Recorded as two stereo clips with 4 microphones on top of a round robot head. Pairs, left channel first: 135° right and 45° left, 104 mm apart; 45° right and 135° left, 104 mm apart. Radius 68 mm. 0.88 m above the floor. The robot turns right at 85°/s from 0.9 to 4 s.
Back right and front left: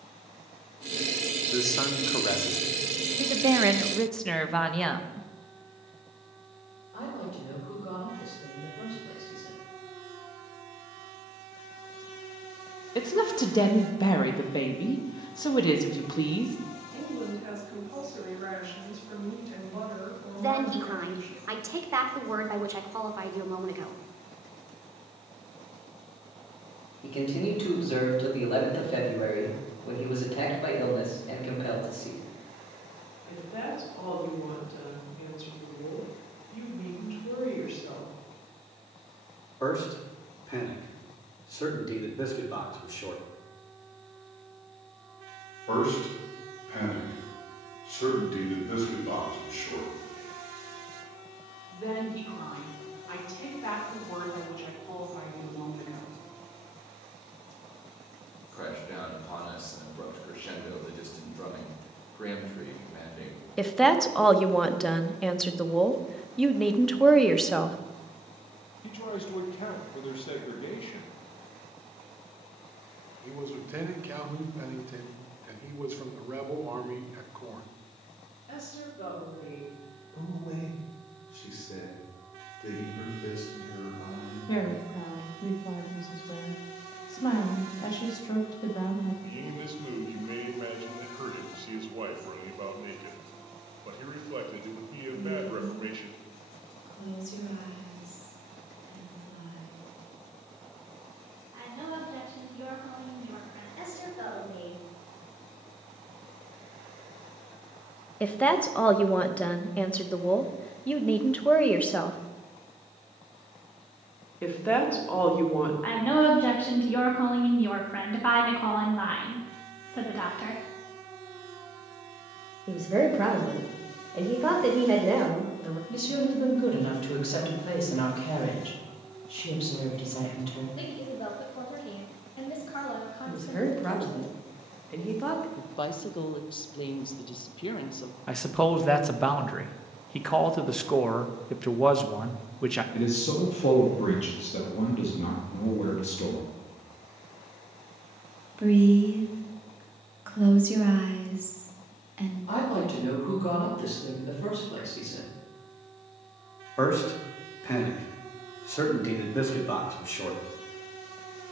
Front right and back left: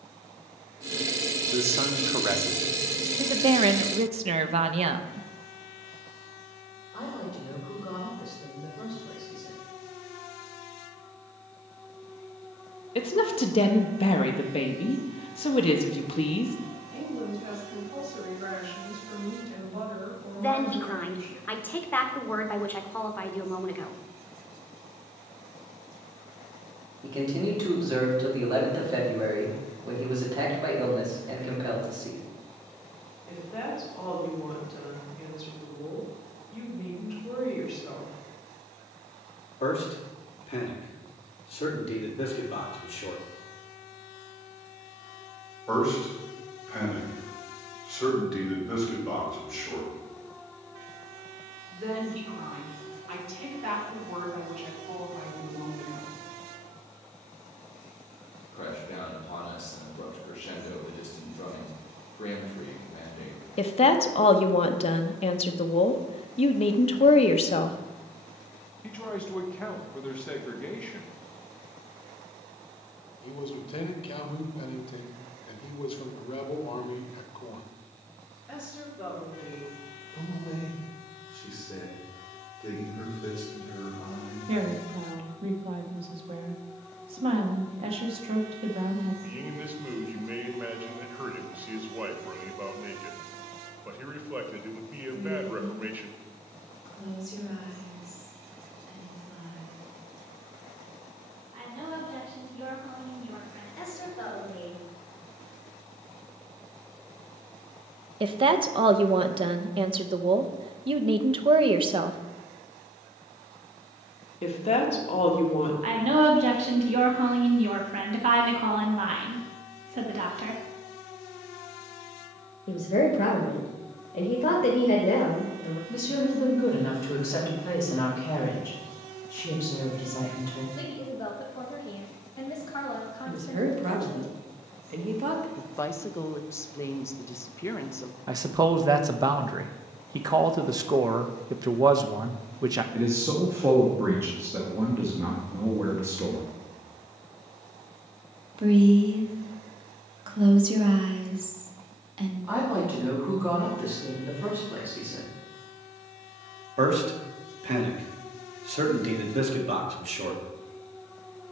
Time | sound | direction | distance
1.5 | a man speaking | 120° left | 0.7 m
3.2 | a woman speaking | 75° left | 0.6 m
6.9 | a woman speaking | 100° right | 2.5 m
12.9 | a woman speaking | 80° right | 0.9 m
16.9 | a woman speaking | 105° left | 2.5 m
20.3 | a woman speaking | 15° left | 1.0 m
27.0 | a man speaking | 170° right | 2 m
33.3 | a woman speaking | 135° right | 3.5 m
39.6 | a man speaking | 80° right | 2 m
45.7 | a man speaking | 140° right | 3.5 m
51.7 | a woman speaking | 165° left | 2.5 m
58.5 | a man speaking | 60° right | 1.5 m
63.6 | a woman speaking | 50° right | 0.7 m
68.8 | a man speaking | 125° right | 1.2 m
73.2 | a man speaking | 20° right | 1.0 m
78.5 | a woman speaking | 135° right | 2.5 m
80.1 | a man speaking | 115° right | 3 m
84.5 | a woman speaking | 170° left | 1.1 m
89.2 | a man speaking | 65° left | 1.1 m
95.1 | a woman speaking | 140° right | 3.5 m
101.5 | a woman speaking | 110° left | 3.5 m
103.8 | a woman speaking | 135° right | 3.5 m
108.2 | a woman speaking | 150° left | 0.6 m
114.4 | a woman speaking | 60° right | 1.3 m
115.8 | a woman speaking | 150° left | 1.0 m
122.7 | a woman speaking | 35° right | 1.1 m
125.9 | a woman speaking | 110° right | 2 m
130.8 | a woman speaking | 100° right | 1.0 m
133.3 | a woman speaking | 145° left | 1.3 m
135.6 | a woman speaking | 105° right | 0.6 m
138.3 | a man speaking | 145° left | 0.6 m
142.9 | a man speaking | 160° right | 0.9 m
148.6 | a woman speaking | 115° left | 1.2 m
152.5 | a woman speaking | 150° right | 2 m
156.8 | a man speaking | 155° left | 1.3 m